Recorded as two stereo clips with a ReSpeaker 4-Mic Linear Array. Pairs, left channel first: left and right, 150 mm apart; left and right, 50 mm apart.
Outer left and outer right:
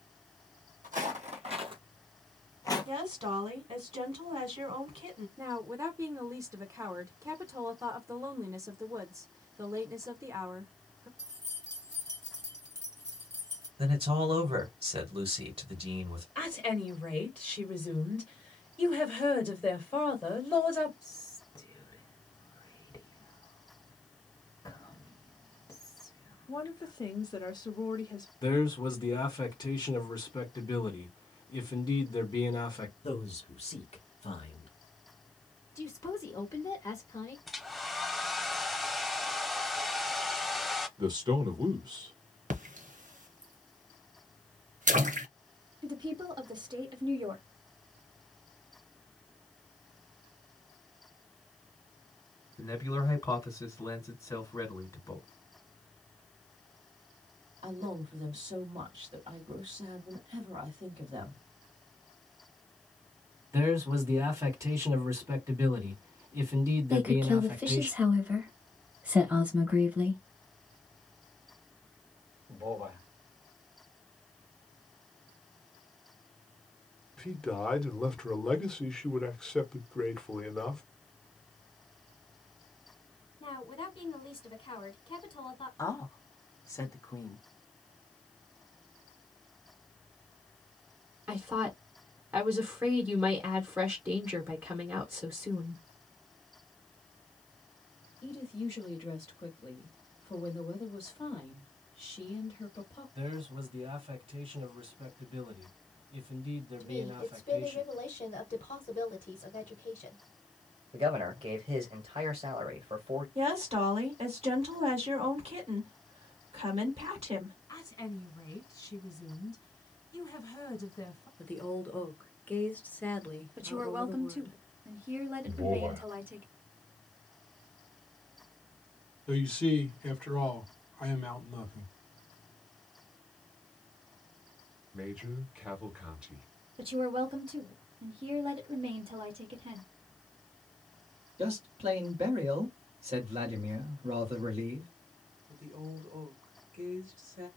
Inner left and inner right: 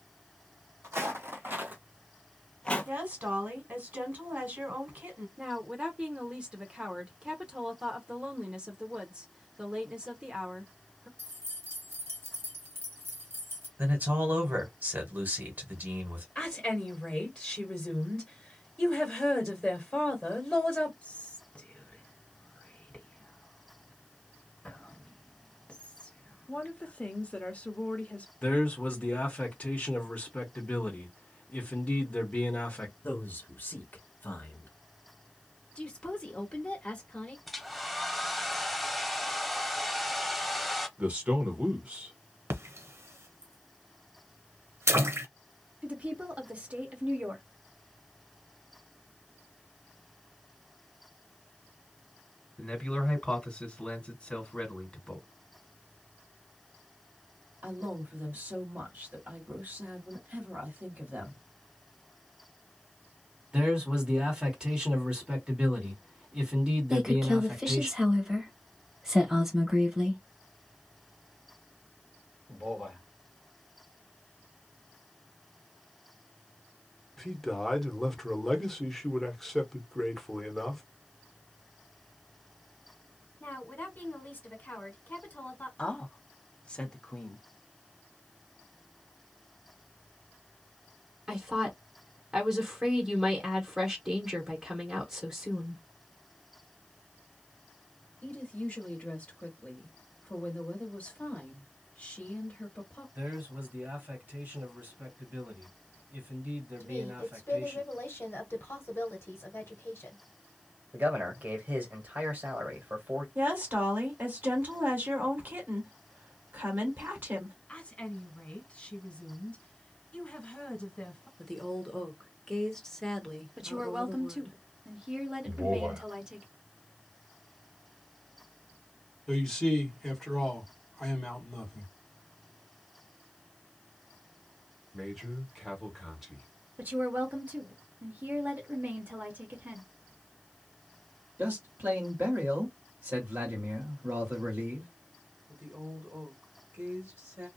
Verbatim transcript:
Yes, Dolly, as gentle as your own kitten. Now, without being the least of a coward, Capitola thought of the loneliness of the woods, the lateness of the hour. Then it's all over, said Lucy to the Dean with... At any rate, she resumed, you have heard of their father, Lord Up... One of the things that our sorority has... Theirs was the affectation of respectability, if indeed there be an affect... Those who seek, find. Do you suppose he opened it? Asked Connie. The Stone of Luce. To the people of the state of New York. The nebular hypothesis lends itself readily to both. I long for them so much that I grow sad whenever I think of them. Theirs was the affectation of respectability, if indeed there be an affectation... They could kill the fishes, however, said Ozma gravely. Boy. If he died and left her a legacy, she would accept it gratefully enough. Now, without being the least of a coward, Capitola thought... Ah, said the Queen. I thought... I was afraid you might add fresh danger by coming out so soon. Edith usually dressed quickly, for when the weather was fine, she and her papa... Theirs was the affectation of respectability, if indeed there be an affectation. It's been a revelation of the possibilities of education. The governor gave his entire salary for four... Yes, Dolly, as gentle as your own kitten. Come and pat him. At any rate, she resumed, you have heard of their... But the old oak gazed sadly. But you are welcome to it, and here let it remain until I take... So you see, after all, I amount nothing. Major Cavalcanti. But you are welcome to it, and here let it remain till I take it hence. Just plain burial, said Vladimir, rather relieved. But the old oak gazed sad.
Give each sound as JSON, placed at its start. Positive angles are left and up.
{"t": 0.8, "sound": "footsteps", "side_deg": -60, "distance_m": 1.4}
{"t": 2.9, "sound": "a woman speaking", "side_deg": -40, "distance_m": 1.6}
{"t": 5.4, "sound": "a woman speaking", "side_deg": -20, "distance_m": 0.8}
{"t": 11.2, "sound": "keys jangling", "side_deg": -50, "distance_m": 1.5}
{"t": 13.8, "sound": "a man speaking", "side_deg": -35, "distance_m": 1.5}
{"t": 16.4, "sound": "a woman speaking", "side_deg": 15, "distance_m": 1.6}
{"t": 21.0, "sound": "whispering", "side_deg": 25, "distance_m": 1.9}
{"t": 26.5, "sound": "a woman speaking", "side_deg": 30, "distance_m": 0.8}
{"t": 28.4, "sound": "a man speaking", "side_deg": 25, "distance_m": 0.9}
{"t": 33.0, "sound": "a man speaking", "side_deg": 45, "distance_m": 1.3}
{"t": 35.8, "sound": "a woman speaking", "side_deg": 20, "distance_m": 1.2}
{"t": 37.5, "sound": "a hair dryer", "side_deg": 0, "distance_m": 0.5}
{"t": 41.0, "sound": "a man speaking", "side_deg": -25, "distance_m": 1.0}
{"t": 42.5, "sound": "a splash", "side_deg": -55, "distance_m": 0.5}
{"t": 45.8, "sound": "a woman speaking", "side_deg": -30, "distance_m": 0.9}
{"t": 52.6, "sound": "a man speaking", "side_deg": 20, "distance_m": 1.9}
{"t": 57.6, "sound": "a man speaking", "side_deg": -40, "distance_m": 1.8}
{"t": 63.5, "sound": "a man speaking", "side_deg": -20, "distance_m": 1.5}
{"t": 66.9, "sound": "a woman speaking", "side_deg": -15, "distance_m": 1.0}
{"t": 72.5, "sound": "a man speaking", "side_deg": -15, "distance_m": 1.1}
{"t": 77.2, "sound": "a man speaking", "side_deg": 5, "distance_m": 0.8}
{"t": 83.4, "sound": "a woman speaking", "side_deg": 35, "distance_m": 1.6}
{"t": 85.8, "sound": "a woman speaking", "side_deg": 20, "distance_m": 0.8}
{"t": 91.3, "sound": "a woman speaking", "side_deg": -15, "distance_m": 0.9}
{"t": 98.2, "sound": "a woman speaking", "side_deg": 25, "distance_m": 1.6}
{"t": 103.2, "sound": "a man speaking", "side_deg": -40, "distance_m": 1.7}
{"t": 106.8, "sound": "a woman speaking", "side_deg": 45, "distance_m": 1.3}
{"t": 110.9, "sound": "a man speaking", "side_deg": -40, "distance_m": 1.5}
{"t": 113.3, "sound": "a woman speaking", "side_deg": -40, "distance_m": 1.7}
{"t": 117.7, "sound": "a woman speaking", "side_deg": 25, "distance_m": 1.8}
{"t": 121.4, "sound": "a woman speaking", "side_deg": 10, "distance_m": 0.8}
{"t": 123.6, "sound": "a woman speaking", "side_deg": -15, "distance_m": 0.8}
{"t": 125.5, "sound": "a man speaking", "side_deg": -45, "distance_m": 1.6}
{"t": 129.3, "sound": "a man speaking", "side_deg": 5, "distance_m": 1.8}
{"t": 134.9, "sound": "a man speaking", "side_deg": -5, "distance_m": 1.4}
{"t": 136.8, "sound": "a woman speaking", "side_deg": -35, "distance_m": 0.9}
{"t": 141.4, "sound": "a man speaking", "side_deg": -45, "distance_m": 1.8}
{"t": 145.5, "sound": "a woman speaking", "side_deg": -55, "distance_m": 1.3}